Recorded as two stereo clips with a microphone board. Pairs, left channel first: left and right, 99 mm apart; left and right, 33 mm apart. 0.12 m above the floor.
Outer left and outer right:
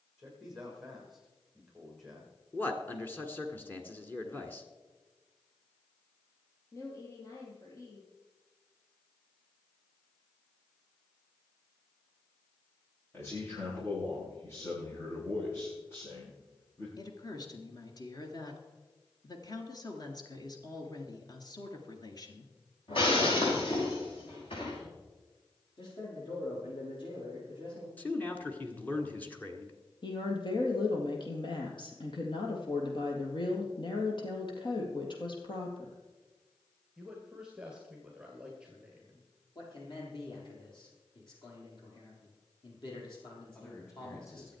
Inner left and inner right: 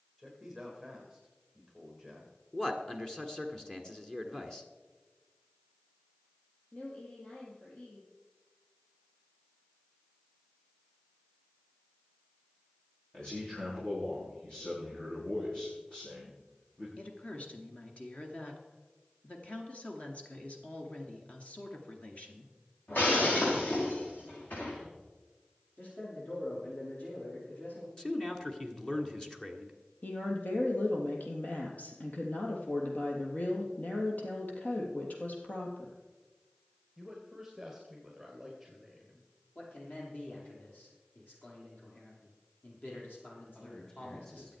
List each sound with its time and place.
0.2 s a man speaking: centre (ahead or behind), 5.5 m
2.5 s a man speaking: 20° left (ahead or behind), 1.5 m
6.7 s a woman speaking: 35° left (ahead or behind), 3.5 m
13.1 s a man speaking: 30° left (ahead or behind), 8 m
17.0 s a woman speaking: 45° left (ahead or behind), 2 m
22.9 s breaking glass: 65° left (ahead or behind), 6 m
25.8 s a man speaking: 65° left (ahead or behind), 6 m
28.0 s a man speaking: 20° left (ahead or behind), 1.5 m
30.0 s a woman speaking: 55° left (ahead or behind), 3.5 m
37.0 s a man speaking: 10° right (ahead or behind), 2.5 m
39.5 s a man speaking: 60° left (ahead or behind), 5 m
43.5 s a man speaking: 30° left (ahead or behind), 7.5 m